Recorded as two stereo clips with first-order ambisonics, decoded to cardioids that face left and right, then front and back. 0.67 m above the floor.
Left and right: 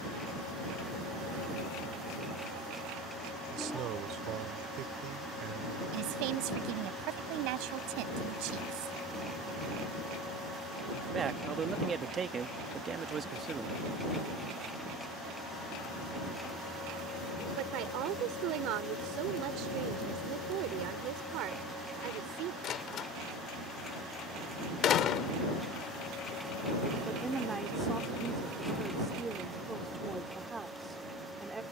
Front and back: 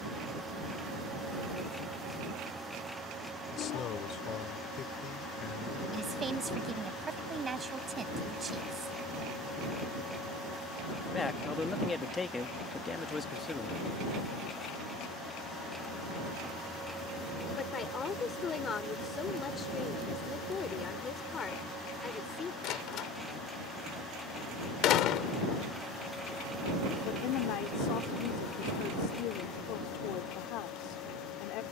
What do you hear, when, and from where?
3.5 s a man speaking: 55° right
5.9 s a woman speaking: 110° right
11.1 s a man speaking: 60° right
17.6 s a woman speaking: 65° right
22.6 s a door slam: 40° left
27.1 s a woman speaking: 15° right